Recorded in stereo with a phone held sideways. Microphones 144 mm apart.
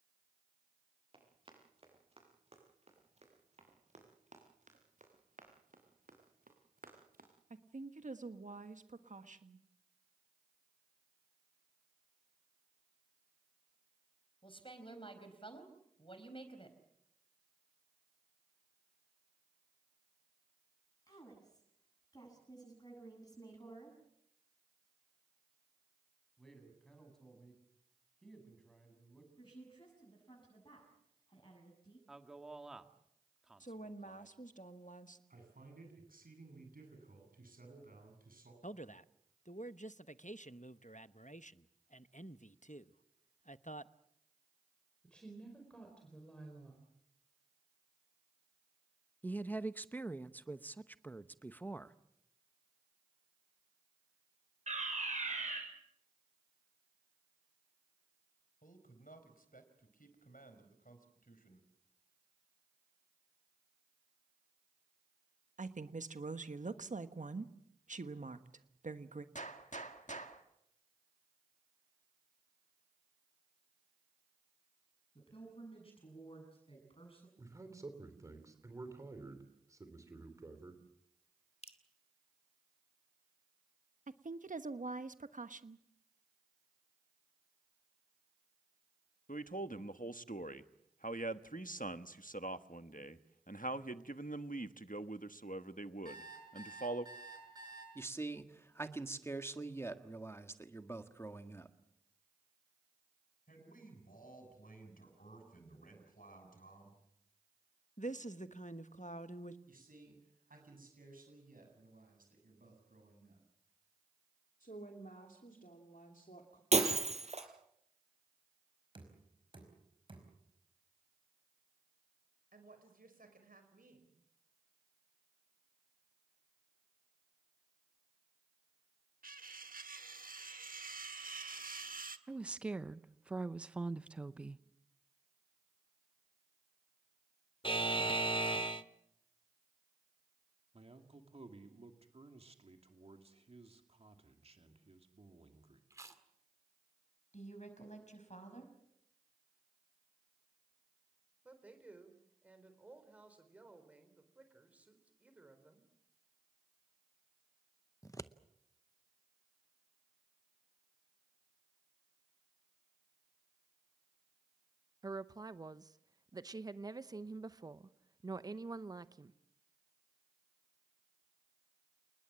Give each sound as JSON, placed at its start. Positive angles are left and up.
{"t": 1.1, "sound": "running footsteps", "side_deg": -40, "distance_m": 9.0}
{"t": 7.5, "sound": "a woman speaking", "side_deg": -60, "distance_m": 1.6}
{"t": 14.4, "sound": "a woman speaking", "side_deg": 40, "distance_m": 4.5}
{"t": 21.1, "sound": "a woman speaking", "side_deg": 25, "distance_m": 9.0}
{"t": 26.4, "sound": "a man speaking", "side_deg": 5, "distance_m": 7.5}
{"t": 29.4, "sound": "a woman speaking", "side_deg": 35, "distance_m": 8.0}
{"t": 32.1, "sound": "a man speaking", "side_deg": -5, "distance_m": 1.8}
{"t": 33.6, "sound": "a woman speaking", "side_deg": 60, "distance_m": 1.7}
{"t": 35.3, "sound": "a man speaking", "side_deg": -80, "distance_m": 8.5}
{"t": 38.6, "sound": "a man speaking", "side_deg": 60, "distance_m": 0.8}
{"t": 45.0, "sound": "a woman speaking", "side_deg": 5, "distance_m": 4.5}
{"t": 49.2, "sound": "a woman speaking", "side_deg": 10, "distance_m": 0.9}
{"t": 54.7, "sound": "a fire alarm", "side_deg": -55, "distance_m": 6.0}
{"t": 58.6, "sound": "a man speaking", "side_deg": 75, "distance_m": 4.5}
{"t": 65.6, "sound": "a woman speaking", "side_deg": -60, "distance_m": 1.4}
{"t": 69.3, "sound": "a gunshot", "side_deg": 60, "distance_m": 1.7}
{"t": 75.2, "sound": "a woman speaking", "side_deg": 40, "distance_m": 7.0}
{"t": 77.4, "sound": "a man speaking", "side_deg": -20, "distance_m": 3.0}
{"t": 81.6, "sound": "dripping", "side_deg": 45, "distance_m": 2.0}
{"t": 84.1, "sound": "a woman speaking", "side_deg": -65, "distance_m": 1.1}
{"t": 89.3, "sound": "a man speaking", "side_deg": 70, "distance_m": 1.2}
{"t": 96.0, "sound": "an alarm clock", "side_deg": -30, "distance_m": 7.0}
{"t": 98.0, "sound": "a man speaking", "side_deg": 20, "distance_m": 1.6}
{"t": 103.5, "sound": "a man speaking", "side_deg": 75, "distance_m": 7.0}
{"t": 108.0, "sound": "a woman speaking", "side_deg": 60, "distance_m": 1.1}
{"t": 109.7, "sound": "a man speaking", "side_deg": -80, "distance_m": 9.0}
{"t": 114.6, "sound": "a woman speaking", "side_deg": 70, "distance_m": 3.0}
{"t": 116.7, "sound": "breaking glass", "side_deg": -50, "distance_m": 2.5}
{"t": 119.0, "sound": "knocking", "side_deg": -35, "distance_m": 5.0}
{"t": 122.5, "sound": "a woman speaking", "side_deg": -80, "distance_m": 5.0}
{"t": 129.2, "sound": "cutlery clinking", "side_deg": -80, "distance_m": 1.1}
{"t": 132.3, "sound": "a woman speaking", "side_deg": -10, "distance_m": 0.7}
{"t": 137.6, "sound": "a buzzer", "side_deg": 35, "distance_m": 0.9}
{"t": 140.7, "sound": "a man speaking", "side_deg": -45, "distance_m": 2.5}
{"t": 145.9, "sound": "chewing", "side_deg": -20, "distance_m": 2.0}
{"t": 147.3, "sound": "a woman speaking", "side_deg": 55, "distance_m": 5.5}
{"t": 151.4, "sound": "a man speaking", "side_deg": -10, "distance_m": 4.0}
{"t": 158.0, "sound": "scissors", "side_deg": 20, "distance_m": 0.7}
{"t": 165.0, "sound": "a woman speaking", "side_deg": -25, "distance_m": 0.8}